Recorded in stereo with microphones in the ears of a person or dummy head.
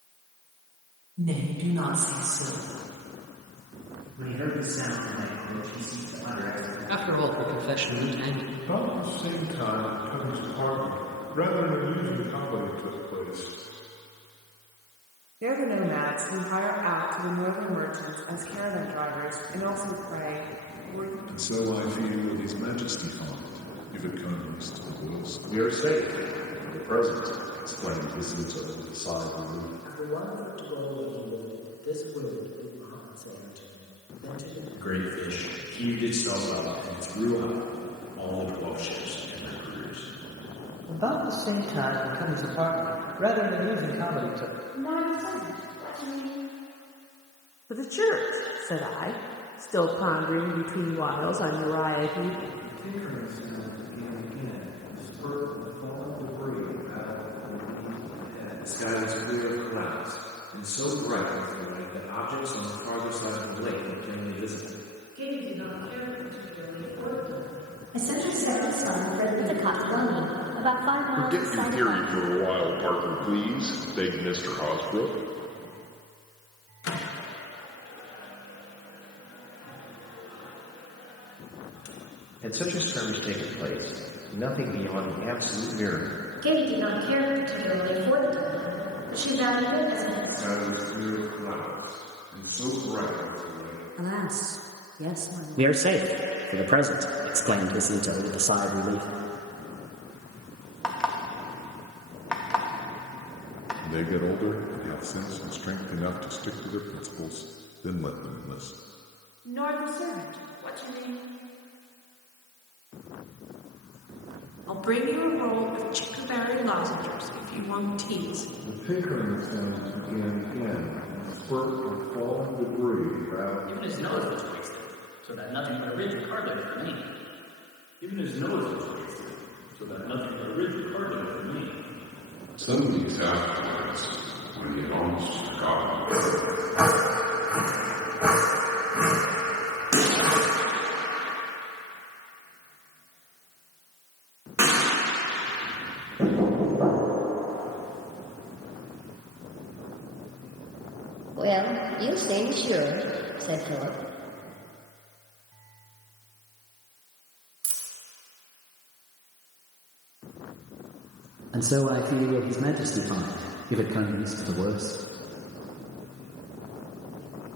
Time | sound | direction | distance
1.2 | a woman speaking | 65° right (ahead or behind) | 1.4 m
4.2 | a man speaking | 60° right (ahead or behind) | 3 m
6.9 | a man speaking | 55° right (ahead or behind) | 0.6 m
8.5 | a man speaking | 40° left (ahead or behind) | 1.1 m
15.4 | a woman speaking | 40° right (ahead or behind) | 0.7 m
21.3 | a man speaking | 50° left (ahead or behind) | 0.9 m
25.5 | a man speaking | 25° left (ahead or behind) | 1.6 m
29.8 | a man speaking | 80° left | 1.8 m
34.8 | a man speaking | 70° left (ahead or behind) | 1.6 m
40.9 | a man speaking | 20° right (ahead or behind) | 1.0 m
44.7 | a woman speaking | 15° left (ahead or behind) | 1.7 m
47.7 | a woman speaking | 15° left (ahead or behind) | 0.6 m
52.6 | a man speaking | 60° left (ahead or behind) | 1.9 m
58.6 | a man speaking | 45° left (ahead or behind) | 0.9 m
65.2 | a woman speaking | 85° right | 3 m
67.9 | a woman speaking | 80° right | 0.9 m
69.4 | a woman speaking | 25° right (ahead or behind) | 0.7 m
71.2 | a man speaking | 5° left (ahead or behind) | 0.8 m
76.8 | a microwave | 85° left | 1.1 m
82.4 | a man speaking | 10° left (ahead or behind) | 1.1 m
86.4 | a woman speaking | 90° right | 1.5 m
90.2 | a man speaking | 10° right (ahead or behind) | 2.0 m
94.0 | a woman speaking | 45° right (ahead or behind) | 0.6 m
95.6 | a man speaking | 30° right (ahead or behind) | 0.5 m
100.8 | an alarm clock | 5° left (ahead or behind) | 0.6 m
103.8 | a man speaking | 30° left (ahead or behind) | 0.5 m
109.5 | a woman speaking | 50° left (ahead or behind) | 0.8 m
114.7 | a woman speaking | 85° left | 0.8 m
118.6 | a man speaking | 20° left (ahead or behind) | 1.2 m
123.7 | a man speaking | 85° left | 1.3 m
128.0 | a man speaking | 50° left (ahead or behind) | 2.5 m
132.6 | a man speaking | 65° right (ahead or behind) | 3 m
136.1 | sawing | 10° right (ahead or behind) | 1.6 m
139.9 | a pop | 15° right (ahead or behind) | 1.7 m
146.2 | knocking | 15° right (ahead or behind) | 1.0 m
151.4 | a woman speaking | 25° right (ahead or behind) | 0.8 m
157.6 | a dropped coin | 65° right (ahead or behind) | 0.8 m
161.5 | a man speaking | 20° right (ahead or behind) | 0.6 m